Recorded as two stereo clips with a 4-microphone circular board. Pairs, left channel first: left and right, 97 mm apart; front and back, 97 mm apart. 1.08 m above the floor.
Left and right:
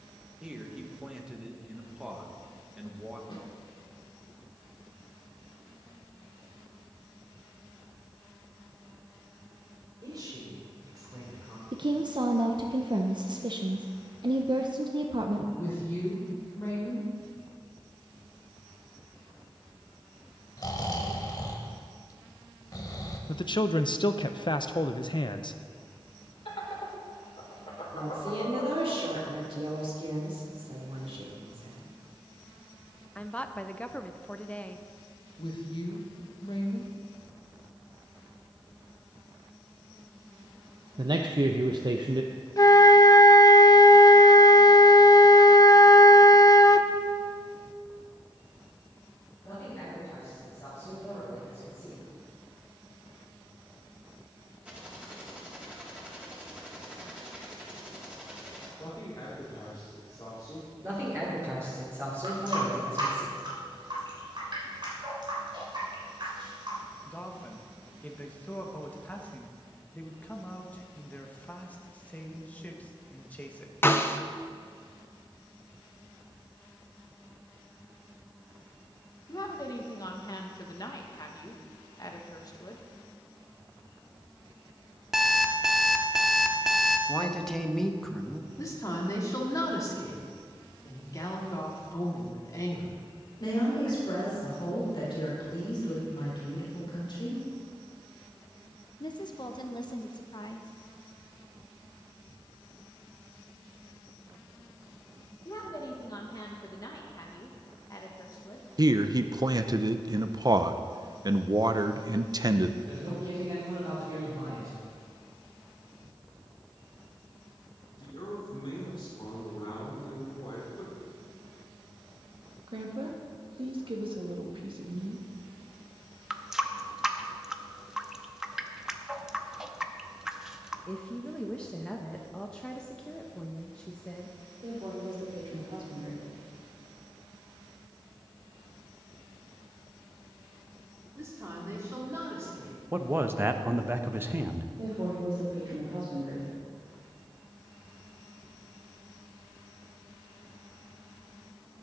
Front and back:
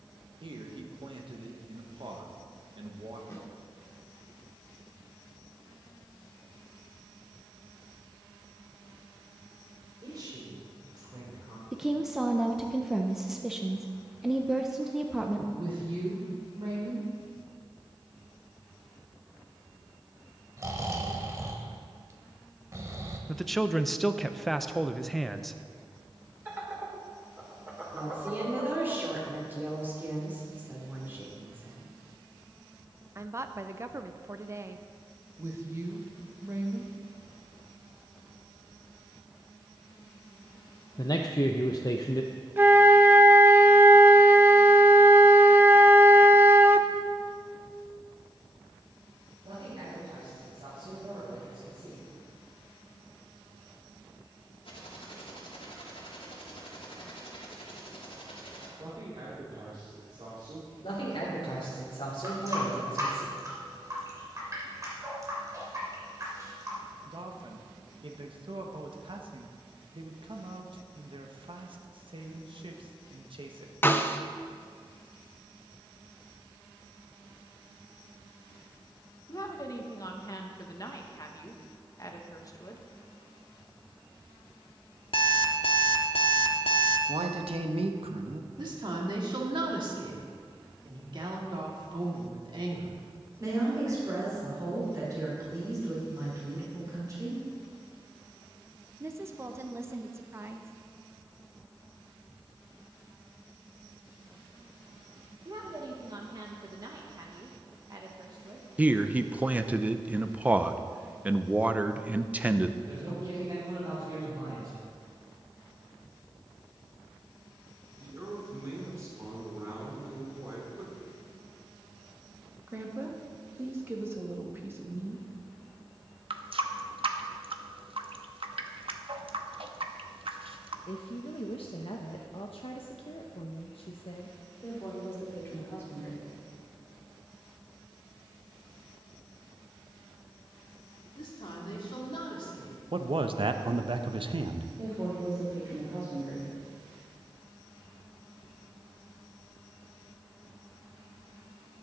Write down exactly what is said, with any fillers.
Here he planted it in a pot and watered it. "Is she?" exclaimed The Connie. king saw enough to confirm his suspicions, and he burst into the apartment. "With you, Raymond?" But the children still kept fast hold of his hands. "I'll see into those short-lived yellow skins," said one, shaking his head. "I'm bought by the government for today." "With you, Raymond?" The next year he was stationed at Nothing advertises itself so horribly as conceit. Nothing advertises itself so Nothing advertises itself so horribly as conceit. And often, if they saw a boat passing, they would come out in their fast-sailing ships and chase it. "You haven't anything on hand for the night, have you?" added Erstwood. "Why detain me, Colonel?" "This time they shall not escape." And he galloped off, foaming with anger. "May I express a hope that you are pleased with my beautiful country?" Missus Fulton listened in surprise. "You haven't anything on hand for the night, have you?" added Erstwood. Here he planted it in a pot and watered and tended it. "There's no getting anyone about here to buy it." The earth may have spun around you quite quickly. "Grandpa, please give us a little piece of me." "If you really wish to have it, I'll try to secure it for you," she said. Therefore he was the patron of husbandry. "This time they shall not escape." What was that on the back of his hand? Therefore he was the patron of husbandry.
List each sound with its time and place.
0.4 s a man speaking: 170° right, 1.4 m
3.3 s a snare drum: 60° left, 2 m
10.0 s a woman speaking: 140° right, 3.5 m
11.7 s a woman speaking: 95° right, 0.7 m
15.6 s a woman speaking: 155° left, 4 m
20.6 s snoring: 130° left, 1.3 m
23.3 s a man speaking: 85° left, 0.5 m
26.4 s laughter: 110° left, 3.5 m
27.9 s a woman speaking: 110° right, 2.5 m
33.1 s a woman speaking: 155° left, 0.5 m
35.4 s a woman speaking: 120° left, 1.4 m
41.0 s a man speaking: 50° right, 0.5 m
42.6 s a flute: 120° left, 0.5 m
49.4 s a man speaking: 155° left, 5 m
54.6 s typing on a keyboard: 10° right, 3 m
58.8 s a man speaking: 145° left, 2 m
60.8 s a man speaking: 30° right, 2.5 m
62.2 s a running tap: 125° right, 3.5 m
67.0 s a man speaking: 165° left, 1.2 m
73.8 s a snare drum: 45° left, 0.6 m
79.3 s a woman speaking: 45° left, 1.2 m
85.1 s an alarm clock: 5° right, 1.0 m
87.1 s a man speaking: 175° left, 1.0 m
88.6 s a woman speaking: 145° left, 2 m
93.4 s a woman speaking: 130° left, 4 m
99.0 s a woman speaking: 120° left, 0.8 m
105.5 s a woman speaking: 140° left, 1.0 m
108.8 s a man speaking: 110° right, 0.5 m
112.8 s a man speaking: 140° right, 5 m
118.0 s a man speaking: 125° left, 4 m
122.7 s a woman speaking: 115° right, 1.6 m
126.3 s a running tap: 175° right, 0.7 m
130.9 s a woman speaking: 10° left, 0.8 m
134.6 s a woman speaking: 65° right, 3.5 m
141.2 s a woman speaking: 30° right, 2.5 m
142.9 s a man speaking: 155° right, 0.7 m
144.8 s a woman speaking: 130° right, 2 m